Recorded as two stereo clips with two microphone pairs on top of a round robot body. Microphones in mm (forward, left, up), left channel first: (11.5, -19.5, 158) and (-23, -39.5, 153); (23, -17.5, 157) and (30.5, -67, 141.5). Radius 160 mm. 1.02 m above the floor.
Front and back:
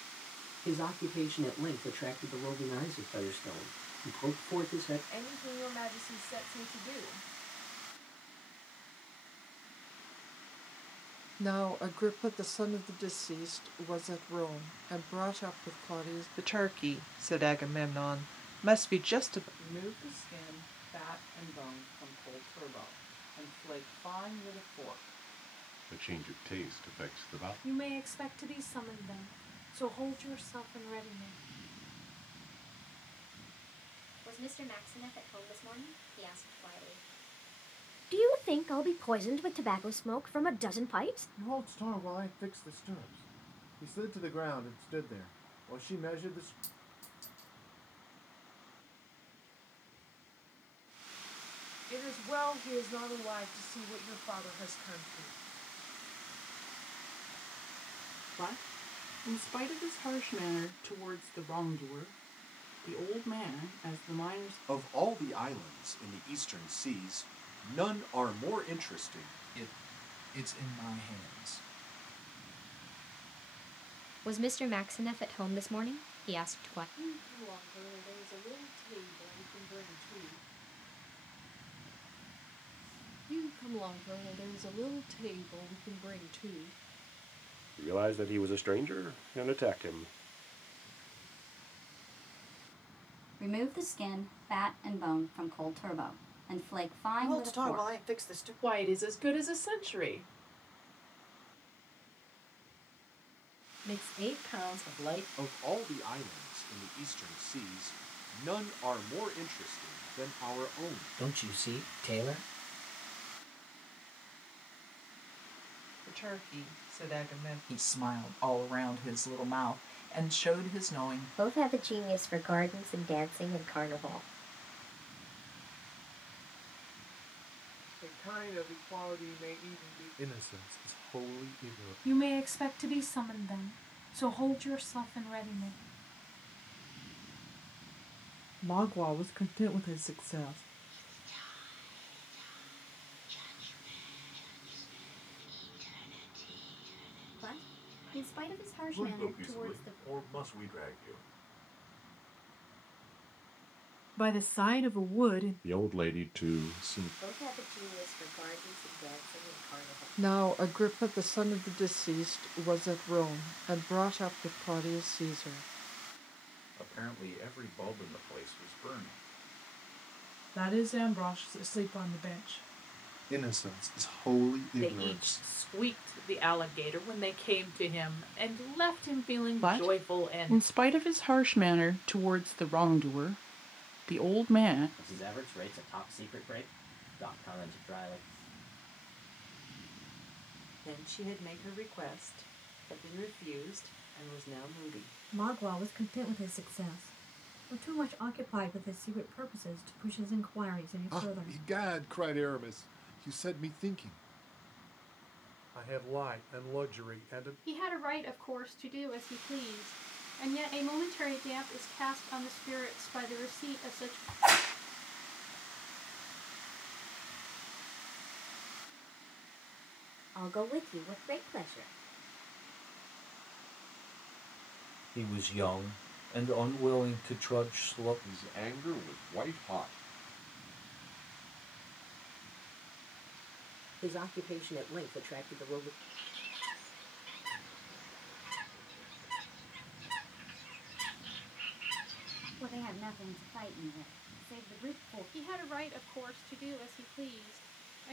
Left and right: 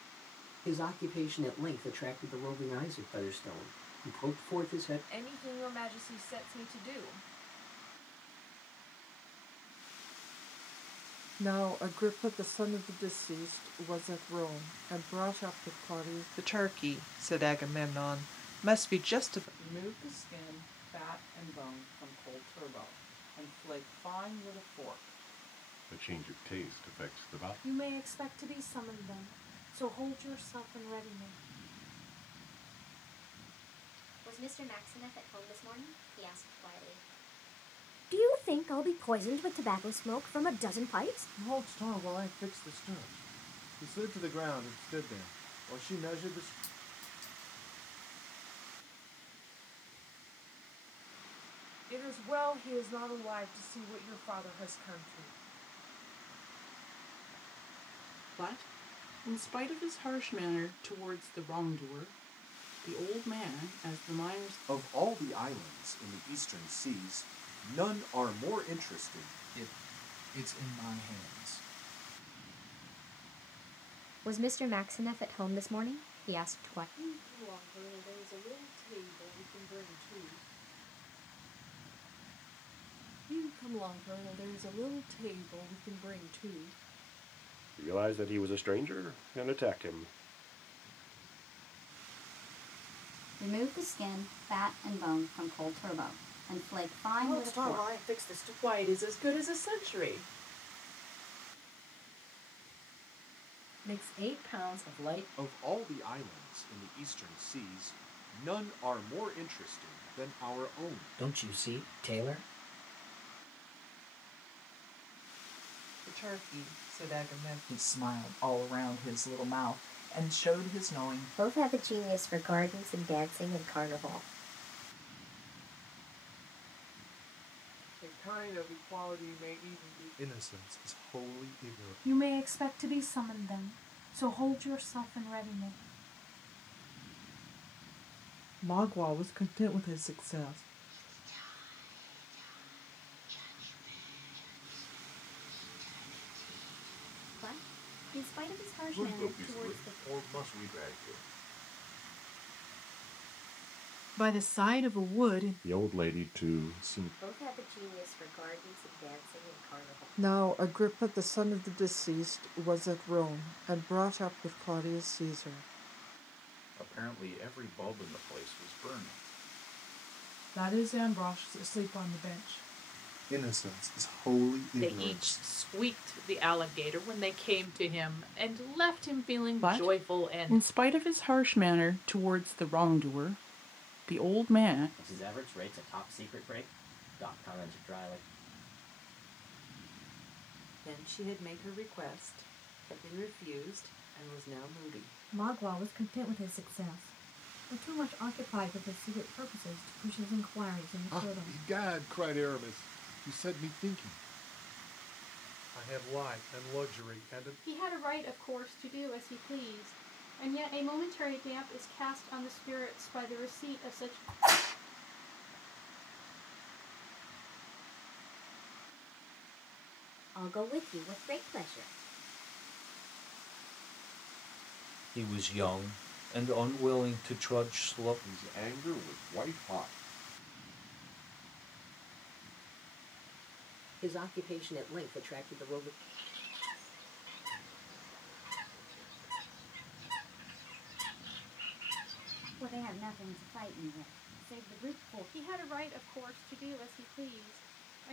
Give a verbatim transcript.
His occupation at length attracted the roving eyes of Featherstone, who poked forth his head. Anything your majesty sets me to do. Now Agrippa, the son of the deceased, was at Rome, and brought up with Claudius. The turkey, said Agamemnon, must be just about. Remove the skin, fat, and bone from cold turbot, and flake fine with a fork. A change of taste affects the body. You may expect to be summoned then, so hold yourself in readiness. Was Mister Maxineff at home this morning? He asked quietly. Do you think I'll be poisoned with tobacco smoke from a dozen pipes? You hold strong while I fix the stirrups. He slid to the ground and stood there, while she measured the... It is well he is not alive to see what your father has come through. But, in spite of his harsh manner towards the wrongdoer, the old man, as the miners... Of all the islands in the eastern seas, none are more interesting. It, it's in my hands. Was Mister Maxineff at home this morning? He asked twice. There is a little table we can bring tea. You come along, Colonel. There's a little table we can bring tea. He realized that he was a stranger and attacked him. Remove the skin, fat, and bone from cold turbot, and flake fine well, with a fork. While I fix this. Why, it is as good as a century. Makes eight pounds of light. Of all the islands in the eastern seas, none are more interesting than our own. Don't you see, Taylor? The turkey, said Agamemnon. He smiled all around his little mouth and showed his knowing. Both have a genius for gardens and dancing and carnival. A kind of equality may even be... Innocence is wholly ignorant. You may expect to be summoned then, so hold yourself in readiness. Magua was content with his success. But, in spite of his harsh manner towards the... Or must we drag him? By the side of a wood. The old lady, too, seemed... Both have a genius for gardens and dancing and carnival. Now Agrippa, the son of the deceased, was at Rome, and brought up with Claudius Caesar. Apparently every bulb in the place was burning. That is Ambrose asleep on the bench. Innocence is wholly ignorance. They each squeaked the alligator when they came to him, and left him feeling but, joyful and... In spite of his harsh manner towards the wrongdoer, the old man... Missus Everts rates a top-secret break. Doc commented dryly. Then she had made her request, had been refused, and was now moody. Magua was content with his success, but too much occupied with his secret purposes to push his inquiries any further. Ah, egad, cried Aramis, you set me thinking. I have light and luxury and... A... He had a right, of course, to do as he pleased. And yet a momentary damp is cast on the spirits by the receipt of such... I'll go with you with great pleasure. He was young and unwilling to trudge slow. His anger was white hot. His occupation at length attracted the roving... Well, they have nothing to fight me with, save the brute force. He had a right, of course, to do as he pleased.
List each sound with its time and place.
0.7 s a man speaking: 55° left, 1.8 m
5.1 s a woman speaking: 25° left, 1.3 m
11.4 s a woman speaking: 65° right, 0.8 m
16.4 s a woman speaking: 115° right, 0.8 m
19.6 s a woman speaking: 75° left, 1.2 m
25.9 s a man speaking: 165° left, 0.9 m
27.6 s a woman speaking: 70° right, 1.4 m
34.2 s a woman speaking: 55° left, 1.6 m
38.1 s a woman speaking: 80° left, 0.6 m
41.4 s a man speaking: 5° left, 0.7 m
46.6 s a clink: 30° left, 1.1 m
51.9 s a woman speaking: 50° right, 1.3 m
58.4 s a woman speaking: straight ahead, 1.1 m
64.7 s a man speaking: 80° right, 1.0 m
69.5 s a man speaking: 70° right, 1.8 m
74.2 s a woman speaking: 65° right, 0.5 m
77.0 s a woman speaking: 50° left, 1.7 m
83.3 s a woman speaking: 85° right, 1.1 m
87.8 s a man speaking: 125° right, 0.6 m
93.4 s a woman speaking: 70° right, 1.8 m
97.2 s a man speaking: 75° right, 1.6 m
98.6 s a woman speaking: 80° right, 1.7 m
103.8 s a woman speaking: 60° right, 1.6 m
105.4 s a man speaking: 105° right, 0.8 m
111.2 s a man speaking: 120° right, 1.5 m
116.1 s a woman speaking: 75° right, 1.7 m
117.7 s a woman speaking: 105° left, 1.2 m
121.4 s a woman speaking: 85° right, 1.1 m
128.0 s a man speaking: 90° left, 1.1 m
130.2 s a man speaking: 145° right, 0.8 m
132.1 s a woman speaking: 60° right, 1.5 m
138.6 s a woman speaking: 50° left, 0.7 m
140.9 s whispering: 105° right, 1.5 m
147.4 s a woman speaking: 45° left, 0.8 m
148.9 s a man speaking: 35° left, 1.3 m
154.2 s a woman speaking: 25° right, 0.7 m
155.6 s a man speaking: 70° right, 0.6 m
157.2 s a woman speaking: 45° left, 1.4 m
160.2 s a woman speaking: 85° right, 0.6 m
166.8 s a man speaking: 30° left, 1.2 m
170.6 s a woman speaking: 100° left, 1.7 m
173.3 s a man speaking: 80° right, 1.0 m
174.8 s a woman speaking: 15° right, 1.0 m
179.6 s a woman speaking: 105° right, 0.6 m
185.0 s a man speaking: 40° left, 1.0 m
190.8 s a woman speaking: 40° left, 1.3 m
195.3 s a woman speaking: 125° right, 1.7 m
201.1 s a man speaking: 90° right, 0.7 m
205.8 s a man speaking: 170° right, 0.6 m
207.7 s a woman speaking: 100° left, 1.4 m
214.3 s a crack: 70° right, 1.8 m
220.3 s a woman speaking: 130° right, 0.8 m
225.2 s a man speaking: 5° right, 1.1 m
228.2 s a man speaking: 110° left, 0.9 m
234.0 s a man speaking: 130° right, 1.0 m
236.0 s a bird: 65° right, 0.8 m
242.6 s a woman speaking: 90° right, 1.2 m
245.3 s a woman speaking: 70° right, 1.1 m